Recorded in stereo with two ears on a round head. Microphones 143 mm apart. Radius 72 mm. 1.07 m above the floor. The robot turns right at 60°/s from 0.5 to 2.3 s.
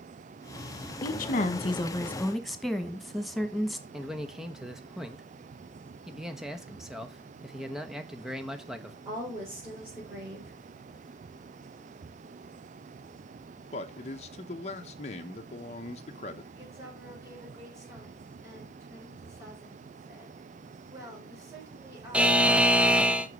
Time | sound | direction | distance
1.0 | a woman speaking | 100° left | 1.2 m
3.9 | a man speaking | 5° right (ahead or behind) | 0.9 m
9.1 | a woman speaking | 15° right (ahead or behind) | 4.5 m
13.7 | a man speaking | 40° left (ahead or behind) | 0.9 m
16.6 | a woman speaking | 20° right (ahead or behind) | 5.5 m
22.1 | a buzzer | 10° right (ahead or behind) | 0.6 m